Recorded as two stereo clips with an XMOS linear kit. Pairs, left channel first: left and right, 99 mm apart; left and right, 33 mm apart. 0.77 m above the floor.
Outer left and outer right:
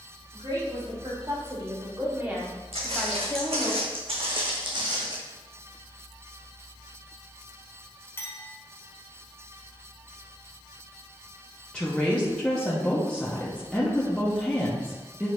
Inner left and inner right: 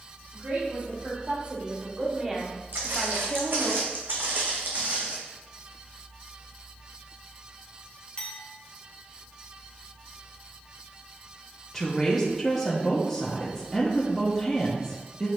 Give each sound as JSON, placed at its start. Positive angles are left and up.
{"t": 0.3, "sound": "a woman speaking", "side_deg": -45, "distance_m": 3.0}
{"t": 2.7, "sound": "footsteps", "side_deg": -70, "distance_m": 2.5}
{"t": 8.2, "sound": "a clink", "side_deg": 25, "distance_m": 1.7}
{"t": 11.7, "sound": "a woman speaking", "side_deg": 5, "distance_m": 1.1}